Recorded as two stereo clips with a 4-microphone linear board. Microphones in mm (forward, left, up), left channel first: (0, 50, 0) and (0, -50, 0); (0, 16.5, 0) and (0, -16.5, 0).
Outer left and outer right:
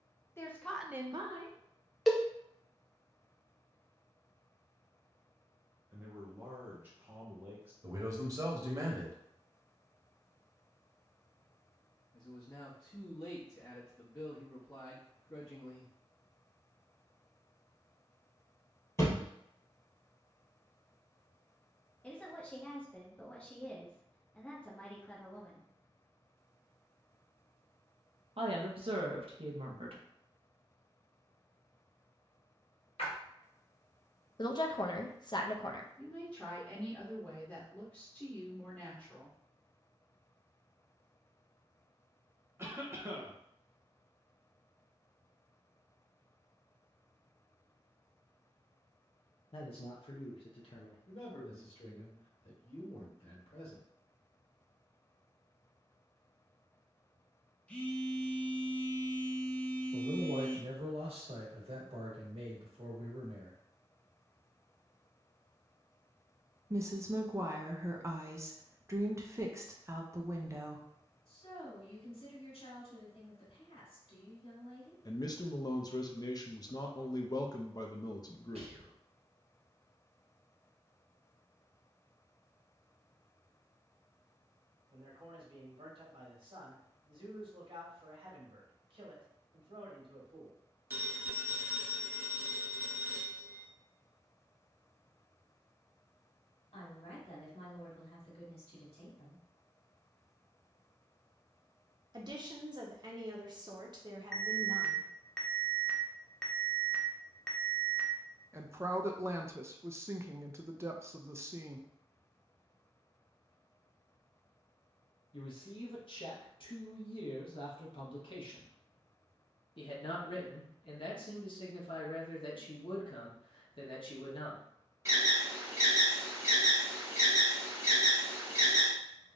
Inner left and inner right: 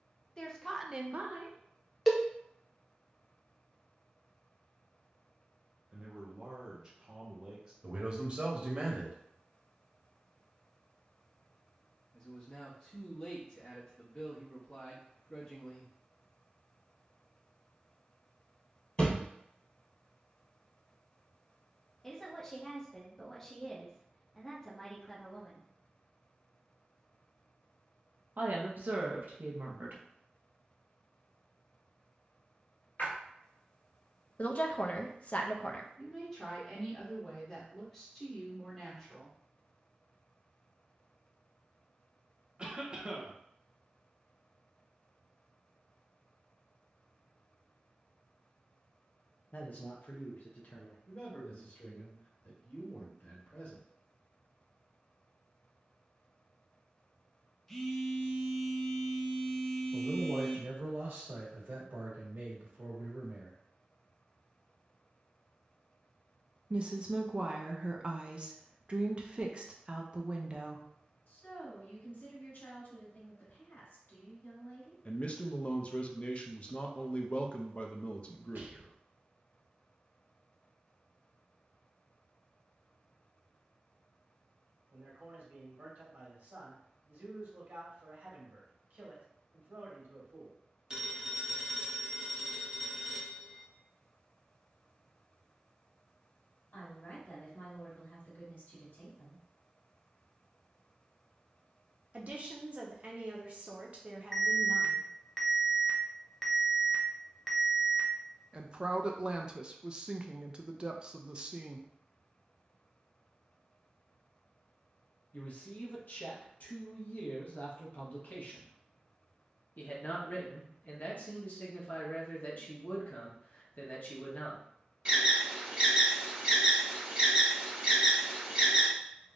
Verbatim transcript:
There's cotton in mine. And there were large, calm lakes. The widows themselves demanded it. As it was now too late to add it to the bill, he replied, grudgingly, "It isn't what she has been, but what she is, and that's a mighty clever woman." "I have observed," he murmured. Little Jack Horner sat in a corner. "You may try any other way that looks to you more natural." "That is not for you to determine." "Remember, Missus Stringham, that you weren't then present." The little wife never lost sight of that bargain made before we were married. Missus McGuire, her eyes dreamed fixed out the window. "So, you consider your childhood a thing of the past, do you, young lady?" And Mister Malone's resignation was not only welcomed by the militant group here. When their corn is being burnt up by the sun, the Zulus look out for a heaven bird, kill it, and throw it into a pool. "I will grant them if my lord will have the goodness to dictate them." Additions of any other sort there have been none. And proud Atlantis was sinking into the depths of the sea. You receive a check two years after publication. He had not written, and that seemed to signify rather that she would come than that she would not.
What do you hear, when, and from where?
0.4 s a woman speaking: 25° left (ahead or behind), 1.0 m; by 1.6 s 65° right (ahead or behind), 0.9 m
2.1 s a cowbell: centre (ahead or behind), 0.5 m
5.9 s a man speaking: 20° right (ahead or behind), 0.8 m
7.8 s a man speaking: 35° right (ahead or behind), 1.1 m
12.1 s a man speaking: 40° left (ahead or behind), 1.1 m
19.0 s a thud: 30° left (ahead or behind), 1.8 m
22.0 s a woman speaking: 10° left (ahead or behind), 0.8 m
28.4 s a woman speaking: 65° right (ahead or behind), 0.9 m
33.0 s a splash: 70° left (ahead or behind), 1.1 m
34.4 s a woman speaking: 45° left (ahead or behind), 0.6 m
36.0 s a woman speaking: 10° left (ahead or behind), 1.1 m
42.6 s a cough: 25° right (ahead or behind), 0.9 m
49.5 s a man speaking: 65° left (ahead or behind), 0.6 m
51.1 s a man speaking: 70° left (ahead or behind), 1.5 m
57.7 s a phone buzzing: 10° left (ahead or behind), 0.6 m
59.9 s a man speaking: 75° right (ahead or behind), 1.3 m
66.7 s a woman speaking: 30° right (ahead or behind), 0.7 m
71.3 s a woman speaking: 70° left (ahead or behind), 1.8 m
75.0 s a man speaking: 40° left (ahead or behind), 0.5 m
78.5 s whispering: 80° right, 1.4 m
84.9 s a man speaking: 60° right (ahead or behind), 1.7 m
90.9 s a phone ringing: 25° right (ahead or behind), 0.9 m
96.7 s a woman speaking: 75° left (ahead or behind), 1.7 m
102.1 s a woman speaking: 45° right (ahead or behind), 1.0 m
104.3 s an alarm: 5° left (ahead or behind), 0.7 m
108.5 s a woman speaking: 25° right (ahead or behind), 0.5 m
115.3 s a man speaking: 55° left (ahead or behind), 1.1 m
119.8 s a man speaking: 55° left (ahead or behind), 1.1 m
125.0 s an alarm: 30° right (ahead or behind), 1.3 m